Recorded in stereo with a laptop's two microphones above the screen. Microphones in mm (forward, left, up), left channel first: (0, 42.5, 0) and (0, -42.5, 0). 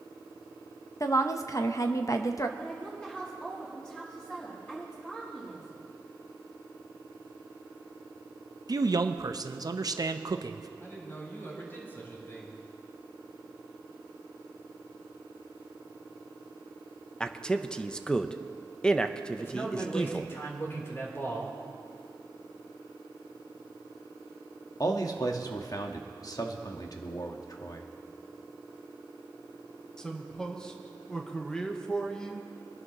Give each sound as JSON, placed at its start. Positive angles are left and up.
{"t": 1.0, "sound": "a woman speaking", "side_deg": 40, "distance_m": 0.8}
{"t": 2.6, "sound": "a woman speaking", "side_deg": 10, "distance_m": 6.0}
{"t": 8.7, "sound": "a man speaking", "side_deg": -50, "distance_m": 0.6}
{"t": 10.8, "sound": "a man speaking", "side_deg": 30, "distance_m": 5.0}
{"t": 17.2, "sound": "a man speaking", "side_deg": 10, "distance_m": 0.6}
{"t": 19.4, "sound": "a man speaking", "side_deg": 30, "distance_m": 3.5}
{"t": 24.8, "sound": "a man speaking", "side_deg": 50, "distance_m": 1.3}
{"t": 30.0, "sound": "a man speaking", "side_deg": 10, "distance_m": 1.0}